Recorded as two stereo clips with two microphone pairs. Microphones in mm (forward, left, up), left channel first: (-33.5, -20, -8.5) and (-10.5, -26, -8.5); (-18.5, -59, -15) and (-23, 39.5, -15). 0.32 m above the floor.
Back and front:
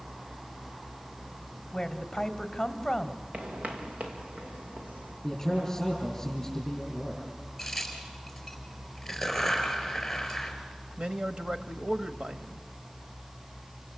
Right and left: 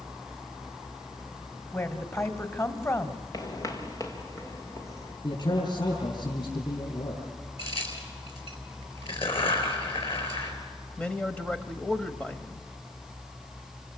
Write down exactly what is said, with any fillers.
Where did the piper come from? The eternal cycle seems to be at work. Many are directly ordered by him.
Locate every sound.
1.7 s a woman speaking: 125° right, 2.0 m
3.3 s footsteps: 35° right, 4 m; by 5.1 s 25° right, 5.5 m
5.2 s a man speaking: 120° right, 6 m
7.6 s a crack: 110° right, 4.5 m
11.0 s a man speaking: 15° right, 1.1 m